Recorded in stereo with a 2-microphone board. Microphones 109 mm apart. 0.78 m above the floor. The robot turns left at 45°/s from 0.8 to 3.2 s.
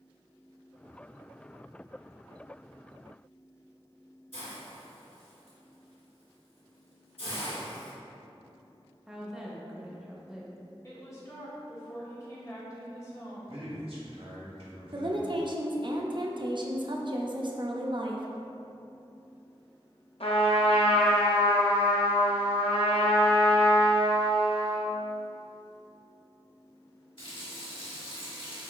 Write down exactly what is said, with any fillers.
How then could it have lived? It was dark before he came back to his home. Leaving sweetheart to The limitations and temptations of Joseph's early life.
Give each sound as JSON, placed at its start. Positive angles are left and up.
{"t": 4.3, "sound": "a hiss", "side_deg": 70, "distance_m": 1.7}
{"t": 9.1, "sound": "a woman speaking", "side_deg": -5, "distance_m": 0.8}
{"t": 10.8, "sound": "a woman speaking", "side_deg": 30, "distance_m": 1.5}
{"t": 13.5, "sound": "a man speaking", "side_deg": -65, "distance_m": 1.5}
{"t": 14.9, "sound": "a woman speaking", "side_deg": -50, "distance_m": 0.5}
{"t": 20.2, "sound": "a trumpet", "side_deg": 70, "distance_m": 0.8}
{"t": 27.2, "sound": "a running tap", "side_deg": 60, "distance_m": 1.2}